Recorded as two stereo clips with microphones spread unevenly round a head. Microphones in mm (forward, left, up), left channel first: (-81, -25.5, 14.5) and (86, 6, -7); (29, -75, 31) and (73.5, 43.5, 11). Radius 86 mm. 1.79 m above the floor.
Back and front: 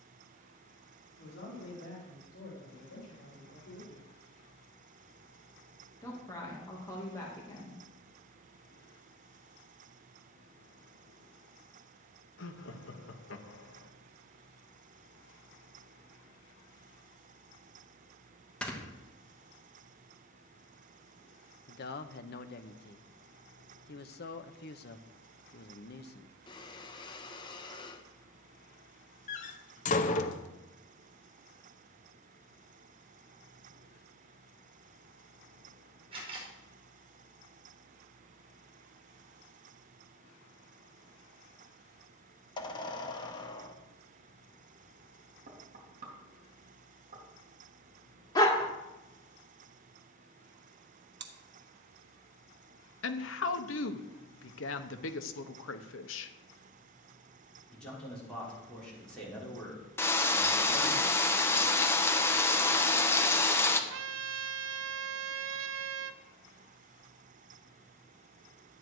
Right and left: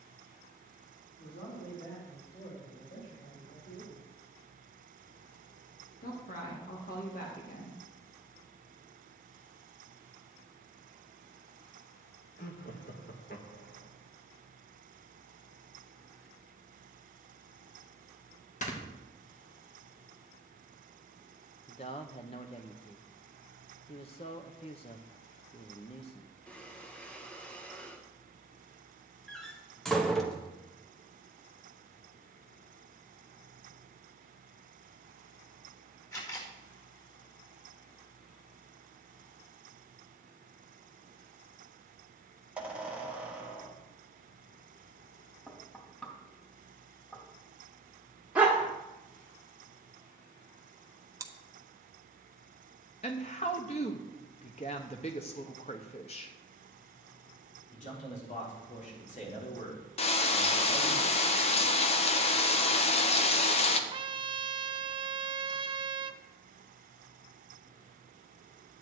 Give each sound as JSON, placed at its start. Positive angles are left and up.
{"t": 1.2, "sound": "a man speaking", "azimuth_deg": -145, "distance_m": 4.0}
{"t": 6.0, "sound": "a woman speaking", "azimuth_deg": -95, "distance_m": 2.5}
{"t": 12.4, "sound": "laughter", "azimuth_deg": -155, "distance_m": 1.3}
{"t": 18.6, "sound": "snoring", "azimuth_deg": -85, "distance_m": 2.5}
{"t": 21.7, "sound": "a man speaking", "azimuth_deg": -160, "distance_m": 0.8}
{"t": 26.5, "sound": "breathing", "azimuth_deg": -170, "distance_m": 0.9}
{"t": 29.3, "sound": "a door slam", "azimuth_deg": 170, "distance_m": 0.8}
{"t": 36.1, "sound": "a camera shutter", "azimuth_deg": -50, "distance_m": 4.5}
{"t": 40.0, "sound": "a squeak", "azimuth_deg": 160, "distance_m": 1.2}
{"t": 45.5, "sound": "knocking", "azimuth_deg": -30, "distance_m": 3.0}
{"t": 48.4, "sound": "a dog barking", "azimuth_deg": 160, "distance_m": 1.5}
{"t": 51.2, "sound": "chewing", "azimuth_deg": 0, "distance_m": 1.4}
{"t": 53.0, "sound": "a woman speaking", "azimuth_deg": -165, "distance_m": 1.1}
{"t": 57.7, "sound": "a man speaking", "azimuth_deg": -85, "distance_m": 5.5}
{"t": 60.0, "sound": "frying", "azimuth_deg": -100, "distance_m": 1.0}
{"t": 63.9, "sound": "a trumpet", "azimuth_deg": 15, "distance_m": 0.7}